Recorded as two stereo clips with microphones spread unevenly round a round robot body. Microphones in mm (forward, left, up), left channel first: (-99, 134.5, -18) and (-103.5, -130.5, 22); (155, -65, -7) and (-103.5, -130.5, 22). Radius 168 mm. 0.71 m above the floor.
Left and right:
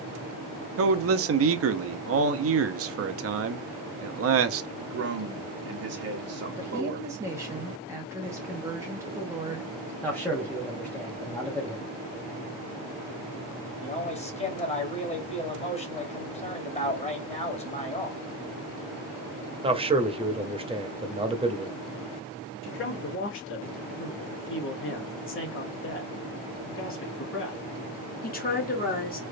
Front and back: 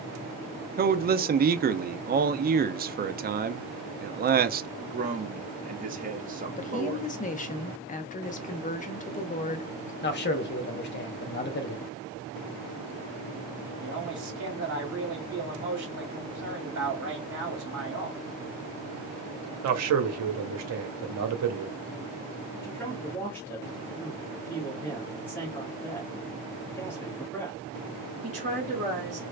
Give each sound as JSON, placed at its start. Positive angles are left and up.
{"t": 0.8, "sound": "a man speaking", "azimuth_deg": -115, "distance_m": 0.5}
{"t": 4.8, "sound": "a man speaking", "azimuth_deg": -105, "distance_m": 0.9}
{"t": 6.6, "sound": "a woman speaking", "azimuth_deg": -5, "distance_m": 0.6}
{"t": 10.0, "sound": "a man speaking", "azimuth_deg": 15, "distance_m": 0.6}
{"t": 13.8, "sound": "a man speaking", "azimuth_deg": 145, "distance_m": 1.5}
{"t": 19.6, "sound": "a man speaking", "azimuth_deg": -165, "distance_m": 0.9}
{"t": 22.6, "sound": "a man speaking", "azimuth_deg": 95, "distance_m": 1.4}
{"t": 28.2, "sound": "a woman speaking", "azimuth_deg": 125, "distance_m": 1.4}